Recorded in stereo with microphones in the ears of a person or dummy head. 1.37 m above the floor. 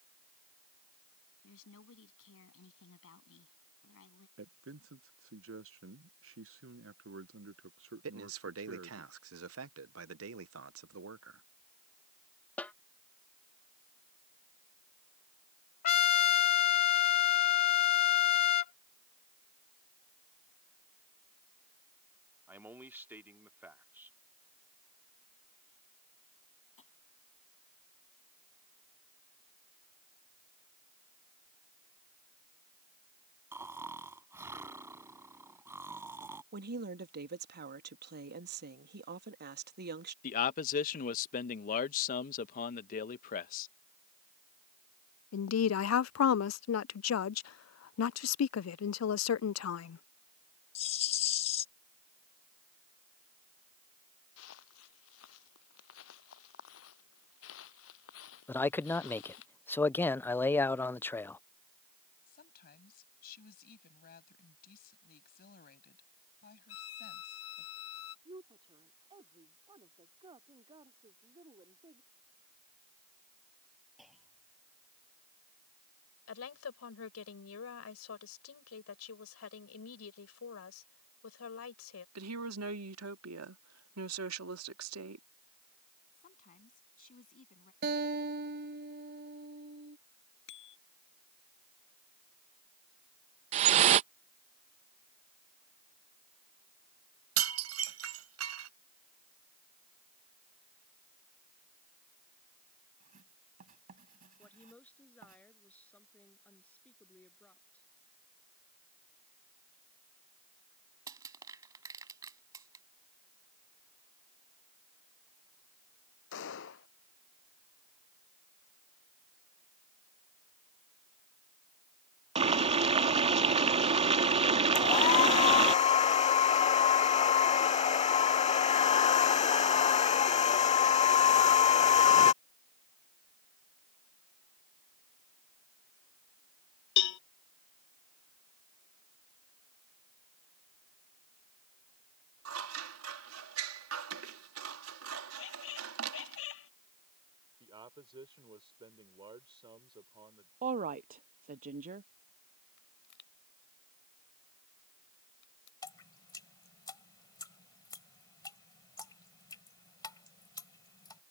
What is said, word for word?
There's nobody to care anything about me. Where I live. At Vincent's suggestion, she soon afterwards undertook certain fitness for daily charity. tasks is affected by the daily thoughts of the worker. I am only stating the facts. When he learned of David's power to play and sing, he often asked the young... The opposition was spending large sums upon the daily press. Indeed, I have promised not to judge, not to speak of it until a certain time. But I could not make it, so again I lay out on the trail. Sometimes she was even rather indecently exhilarated by her sense of... You put her in every one of the gods and goddesses, little and big. At length, upon her getting nearer, I saw distinctly that she was heading immediately for us, with her lights hit. But here was no utopia, no socialistic state. Sometimes she was even... What he most desired was something unspeakably abrupt. Opposition was spending large sums upon the... All right, said Ginger.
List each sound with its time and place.
1.4 s a woman speaking: 75° left (ahead or behind)
4.4 s a man speaking: 65° right (ahead or behind)
8.0 s a man speaking: 75° right (ahead or behind)
12.6 s a snare drum: 10° left (ahead or behind)
15.8 s a trumpet: 50° left (ahead or behind)
22.5 s a man speaking: 5° right (ahead or behind)
26.8 s tapping: 40° left (ahead or behind)
33.5 s snoring: 10° right (ahead or behind)
36.5 s a woman speaking: 50° right (ahead or behind)
40.2 s a man speaking: 45° left (ahead or behind)
45.3 s a woman speaking: 75° left (ahead or behind)
50.8 s a rattle: 30° left (ahead or behind)
54.4 s footsteps: 80° left; by 59.5 s 75° left (ahead or behind)
58.5 s a man speaking: 10° left (ahead or behind)
62.3 s a woman speaking: 50° left (ahead or behind)
66.7 s a violin: 80° left
68.2 s a woman speaking: 20° right (ahead or behind)
74.0 s a clunk: centre (ahead or behind)
76.3 s a woman speaking: 85° left
82.2 s a woman speaking: 90° right
86.1 s a woman speaking: 45° left (ahead or behind)
87.8 s a guitar: 55° right (ahead or behind)
90.5 s a bicycle bell: 65° left (ahead or behind)
93.5 s dripping: 40° right (ahead or behind)
97.4 s dishes clattering: 85° right
103.0 s writing: 40° right (ahead or behind)
104.4 s a woman speaking: 10° left (ahead or behind)
111.1 s crushing: 20° right (ahead or behind)
116.3 s a gunshot: 70° left (ahead or behind)
122.3 s boiling: 30° right (ahead or behind)
124.8 s a hair dryer: 35° left (ahead or behind)
137.0 s a cowbell: 70° left (ahead or behind)
142.4 s scissors: 85° right
145.4 s a squeak: 75° left (ahead or behind)
147.6 s a man speaking: 20° right (ahead or behind)
150.6 s a woman speaking: 35° right (ahead or behind)
152.8 s a pop: 60° left (ahead or behind)
155.8 s dripping: 20° left (ahead or behind)